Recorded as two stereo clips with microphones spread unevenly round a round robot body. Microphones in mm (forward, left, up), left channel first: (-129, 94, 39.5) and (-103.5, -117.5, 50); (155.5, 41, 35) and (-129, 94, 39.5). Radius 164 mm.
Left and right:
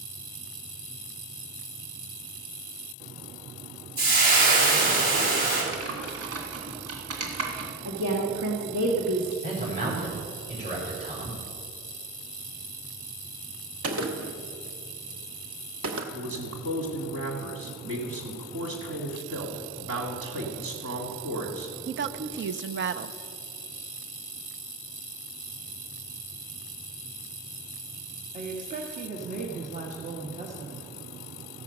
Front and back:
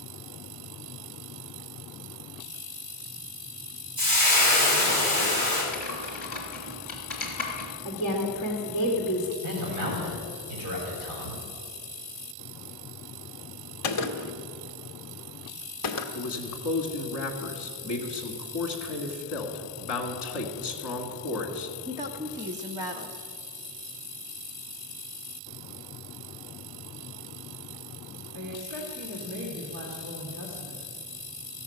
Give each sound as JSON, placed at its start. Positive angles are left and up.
{"t": 4.0, "sound": "frying", "azimuth_deg": -130, "distance_m": 4.5}
{"t": 5.7, "sound": "typing on a keyboard", "azimuth_deg": -80, "distance_m": 2.5}
{"t": 7.8, "sound": "a woman speaking", "azimuth_deg": -80, "distance_m": 1.8}
{"t": 9.4, "sound": "a man speaking", "azimuth_deg": -135, "distance_m": 4.0}
{"t": 13.8, "sound": "a gunshot", "azimuth_deg": -50, "distance_m": 0.9}
{"t": 16.1, "sound": "a man speaking", "azimuth_deg": -50, "distance_m": 1.9}
{"t": 21.9, "sound": "a woman speaking", "azimuth_deg": -115, "distance_m": 0.7}
{"t": 28.3, "sound": "a woman speaking", "azimuth_deg": -140, "distance_m": 1.6}